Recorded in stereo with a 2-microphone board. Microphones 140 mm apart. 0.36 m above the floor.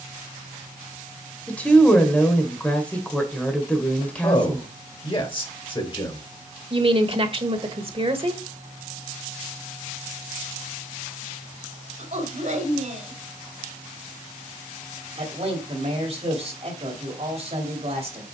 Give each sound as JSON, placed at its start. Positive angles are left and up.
{"t": 1.5, "sound": "a woman speaking", "side_deg": 10, "distance_m": 1.3}
{"t": 4.2, "sound": "a man speaking", "side_deg": 35, "distance_m": 1.9}
{"t": 6.7, "sound": "a woman speaking", "side_deg": -40, "distance_m": 1.0}
{"t": 12.0, "sound": "a woman speaking", "side_deg": -55, "distance_m": 1.9}
{"t": 15.2, "sound": "a man speaking", "side_deg": -45, "distance_m": 2.0}